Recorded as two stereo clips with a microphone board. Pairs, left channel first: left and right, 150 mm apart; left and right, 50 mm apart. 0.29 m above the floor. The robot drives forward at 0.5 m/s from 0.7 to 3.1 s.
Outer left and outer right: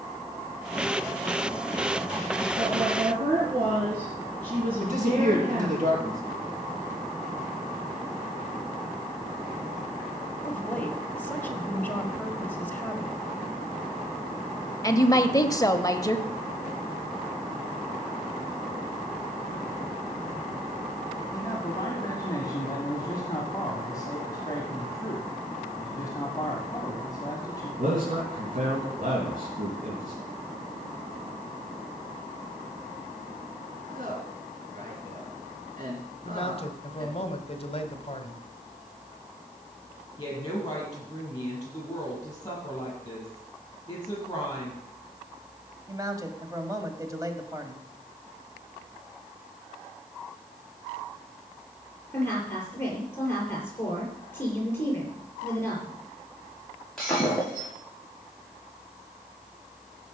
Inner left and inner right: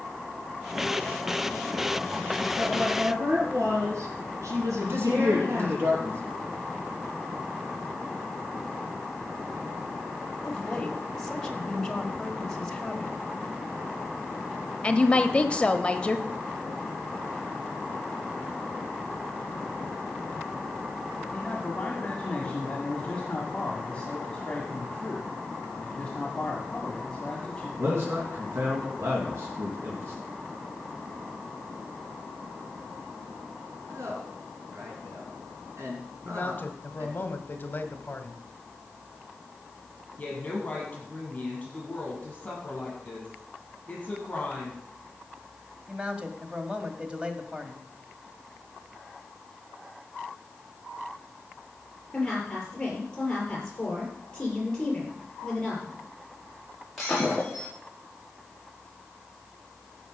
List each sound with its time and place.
2.6 s a woman speaking: 75° right (ahead or behind), 4.5 m; by 5.8 s 80° right, 4.5 m
4.8 s a man speaking: 60° right (ahead or behind), 5 m
10.4 s a woman speaking: 10° left (ahead or behind), 1.7 m
14.8 s a woman speaking: 25° left (ahead or behind), 1.0 m
21.3 s a man speaking: 25° left (ahead or behind), 1.8 m
27.8 s a man speaking: 60° right (ahead or behind), 3 m
33.9 s a woman speaking: 60° right (ahead or behind), 4 m
36.2 s a man speaking: 40° left (ahead or behind), 1.3 m
40.2 s a woman speaking: 25° left (ahead or behind), 8 m
45.9 s a man speaking: 20° right (ahead or behind), 1.5 m
52.1 s a woman speaking: 15° left (ahead or behind), 5.5 m
57.0 s breaking glass: 5° left (ahead or behind), 6 m